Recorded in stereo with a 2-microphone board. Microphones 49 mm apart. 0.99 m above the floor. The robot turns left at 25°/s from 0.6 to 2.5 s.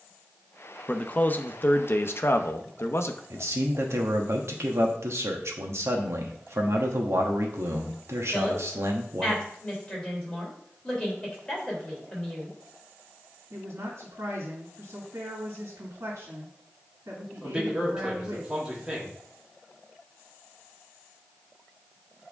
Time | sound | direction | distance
0.9 | a man speaking | 150° left | 0.6 m
3.3 | a man speaking | 65° right (ahead or behind) | 1.2 m
8.3 | a woman speaking | 15° left (ahead or behind) | 3 m
13.5 | a woman speaking | 75° right (ahead or behind) | 2.5 m
17.4 | a man speaking | 15° right (ahead or behind) | 2 m